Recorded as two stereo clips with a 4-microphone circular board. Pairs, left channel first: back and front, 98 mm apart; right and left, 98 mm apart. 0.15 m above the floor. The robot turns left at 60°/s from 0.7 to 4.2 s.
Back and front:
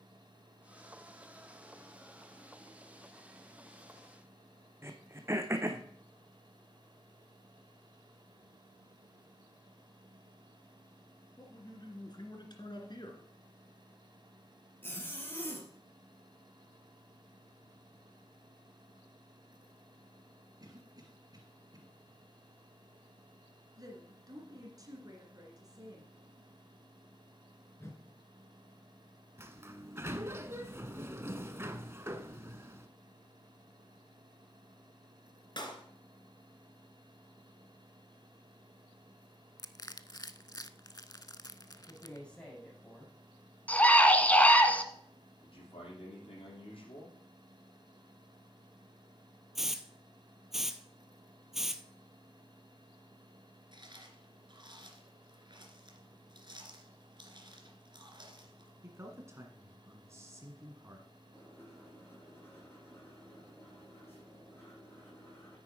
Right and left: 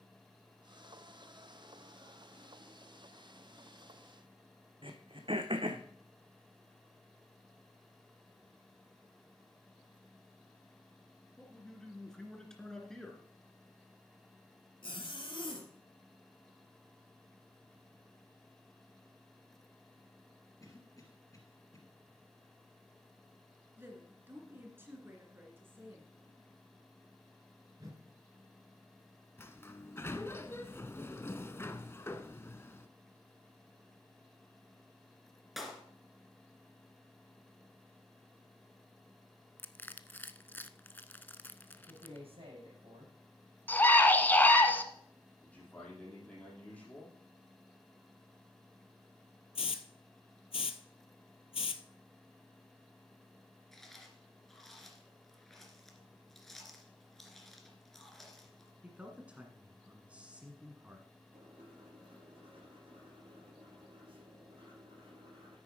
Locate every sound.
4.8 s throat clearing: 65° left, 1.5 m
11.4 s a man speaking: 170° right, 2.5 m
14.8 s a zipper: 110° right, 3.5 m
20.6 s a cough: 40° right, 3 m
23.8 s a woman speaking: 30° left, 2.5 m
27.8 s a whoosh: 130° left, 2.5 m
29.4 s a sliding door: 45° right, 0.7 m
35.6 s a clap: straight behind, 1.9 m
39.6 s crushing: 150° right, 0.5 m
41.8 s a man speaking: 105° left, 7 m
43.7 s a scream: 130° right, 1.3 m
45.4 s a man speaking: 170° right, 5 m
49.5 s a hiss: 85° right, 0.8 m
53.7 s chewing: 5° right, 1.9 m
58.8 s a man speaking: 25° left, 1.5 m
61.3 s writing: 110° left, 6 m